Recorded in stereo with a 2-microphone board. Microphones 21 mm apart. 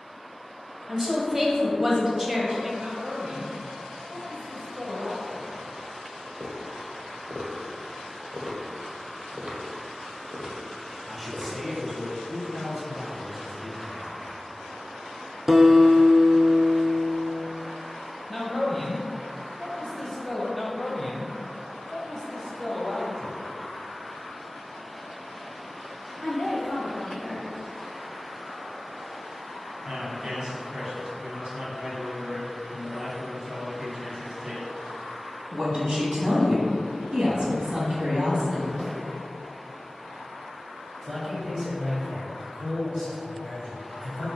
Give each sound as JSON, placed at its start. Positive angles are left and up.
{"t": 0.9, "sound": "a woman speaking", "side_deg": -15, "distance_m": 1.1}
{"t": 2.8, "sound": "a man speaking", "side_deg": -40, "distance_m": 1.8}
{"t": 6.4, "sound": "tapping", "side_deg": -50, "distance_m": 1.4}
{"t": 11.1, "sound": "a man speaking", "side_deg": 20, "distance_m": 1.4}
{"t": 15.5, "sound": "a guitar", "side_deg": -25, "distance_m": 0.6}
{"t": 18.3, "sound": "a man speaking", "side_deg": 25, "distance_m": 1.2}
{"t": 20.5, "sound": "a man speaking", "side_deg": 30, "distance_m": 1.0}
{"t": 26.2, "sound": "a woman speaking", "side_deg": 30, "distance_m": 1.1}
{"t": 29.9, "sound": "a man speaking", "side_deg": -40, "distance_m": 1.9}
{"t": 35.5, "sound": "a woman speaking", "side_deg": -50, "distance_m": 1.7}
{"t": 38.8, "sound": "a bird", "side_deg": 20, "distance_m": 1.2}
{"t": 41.0, "sound": "a man speaking", "side_deg": 30, "distance_m": 1.7}